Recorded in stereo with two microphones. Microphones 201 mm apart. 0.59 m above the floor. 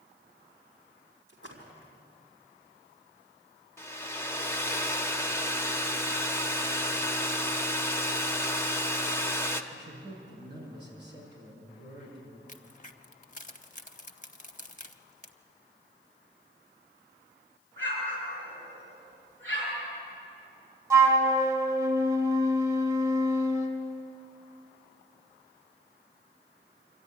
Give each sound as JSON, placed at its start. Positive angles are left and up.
{"t": 1.3, "sound": "a splash", "side_deg": -80, "distance_m": 4.0}
{"t": 3.8, "sound": "a hair dryer", "side_deg": 10, "distance_m": 1.2}
{"t": 9.7, "sound": "a man speaking", "side_deg": -60, "distance_m": 6.5}
{"t": 12.5, "sound": "a crack", "side_deg": 40, "distance_m": 1.0}
{"t": 17.8, "sound": "an explosion", "side_deg": -80, "distance_m": 8.5}
{"t": 20.9, "sound": "a flute", "side_deg": -15, "distance_m": 3.0}